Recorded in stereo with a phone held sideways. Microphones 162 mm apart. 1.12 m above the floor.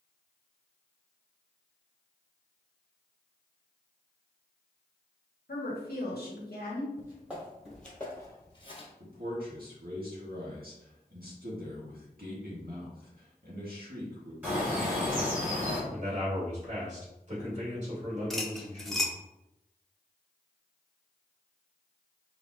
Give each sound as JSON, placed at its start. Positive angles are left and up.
{"t": 5.5, "sound": "a woman speaking", "side_deg": 75, "distance_m": 1.5}
{"t": 7.0, "sound": "footsteps", "side_deg": -15, "distance_m": 1.9}
{"t": 9.0, "sound": "a man speaking", "side_deg": -65, "distance_m": 2.0}
{"t": 14.4, "sound": "a bird", "side_deg": -15, "distance_m": 1.9}
{"t": 15.9, "sound": "a man speaking", "side_deg": -50, "distance_m": 2.0}
{"t": 18.3, "sound": "cutlery clinking", "side_deg": 0, "distance_m": 0.7}